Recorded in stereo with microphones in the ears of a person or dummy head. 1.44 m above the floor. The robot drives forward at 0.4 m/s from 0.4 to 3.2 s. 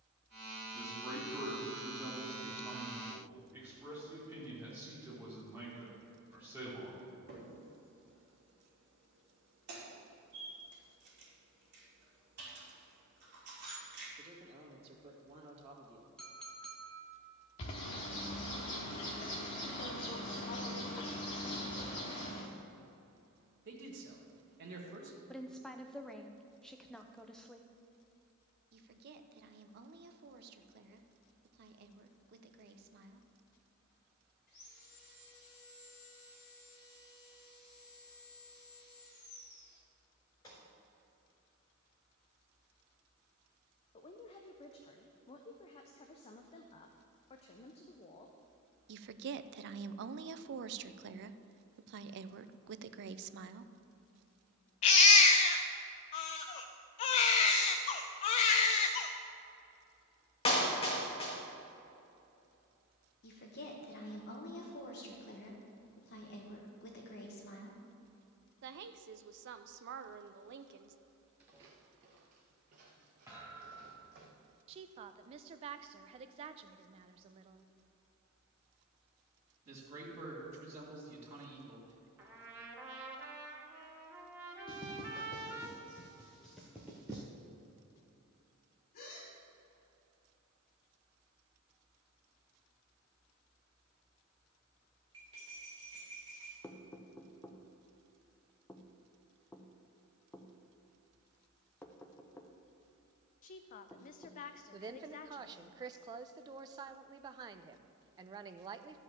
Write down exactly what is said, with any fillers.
This great bird resembles a flamingo, expressed the opinion that Sita was in Lanka, or Ceylon. The different elements are put one on top of the other. They did so, and their first... But in spite of the rain, she could not go to sleep. You forget that I am only a forester, Clara, replied Edward with a grave smile. But when you have your bridge party, won't you perhaps cover some of them up, or trim them to the wall? You forget that I am only a forester, Clara, replied Edward with a grave smile. You forget that I am only a forester, Clara, replied Edward with a grave smile. The Hankses was some smarter than the Lincolns. She thought that Mister Baxter had exaggerated matters a little. This great bird which resembles the Etana eagle. She thought that Mister Baxter... With infinite caution, Chris closed the door silently behind him, and running lightly...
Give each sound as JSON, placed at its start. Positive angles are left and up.
{"t": 0.7, "sound": "a man speaking", "side_deg": -15, "distance_m": 2.5}
{"t": 7.3, "sound": "a crack", "side_deg": -60, "distance_m": 3.0}
{"t": 14.2, "sound": "a man speaking", "side_deg": -35, "distance_m": 2.0}
{"t": 16.2, "sound": "a clink", "side_deg": 5, "distance_m": 0.7}
{"t": 17.6, "sound": "a bird", "side_deg": 30, "distance_m": 1.1}
{"t": 23.6, "sound": "a man speaking", "side_deg": -60, "distance_m": 2.0}
{"t": 25.3, "sound": "a woman speaking", "side_deg": 5, "distance_m": 0.6}
{"t": 28.7, "sound": "a woman speaking", "side_deg": -60, "distance_m": 0.9}
{"t": 34.5, "sound": "sawing", "side_deg": 55, "distance_m": 2.5}
{"t": 40.4, "sound": "a gunshot", "side_deg": 20, "distance_m": 3.5}
{"t": 43.9, "sound": "a woman speaking", "side_deg": 30, "distance_m": 0.7}
{"t": 48.9, "sound": "a woman speaking", "side_deg": -65, "distance_m": 0.6}
{"t": 54.8, "sound": "a baby crying", "side_deg": 30, "distance_m": 0.6}
{"t": 60.5, "sound": "a clap", "side_deg": 30, "distance_m": 1.7}
{"t": 63.2, "sound": "a woman speaking", "side_deg": 55, "distance_m": 1.7}
{"t": 68.6, "sound": "a woman speaking", "side_deg": -60, "distance_m": 0.6}
{"t": 71.4, "sound": "footsteps", "side_deg": -15, "distance_m": 1.6}
{"t": 73.3, "sound": "a thud", "side_deg": -15, "distance_m": 4.0}
{"t": 74.7, "sound": "a woman speaking", "side_deg": -35, "distance_m": 0.6}
{"t": 79.7, "sound": "a man speaking", "side_deg": -40, "distance_m": 2.5}
{"t": 82.2, "sound": "a trumpet", "side_deg": -15, "distance_m": 1.7}
{"t": 84.7, "sound": "footsteps", "side_deg": 20, "distance_m": 2.5}
{"t": 88.9, "sound": "a gasp", "side_deg": 50, "distance_m": 2.5}
{"t": 95.1, "sound": "cutlery clinking", "side_deg": -30, "distance_m": 3.0}
{"t": 96.6, "sound": "knocking", "side_deg": 10, "distance_m": 0.9}
{"t": 103.4, "sound": "a woman speaking", "side_deg": 45, "distance_m": 0.7}
{"t": 104.7, "sound": "a woman speaking", "side_deg": -25, "distance_m": 0.6}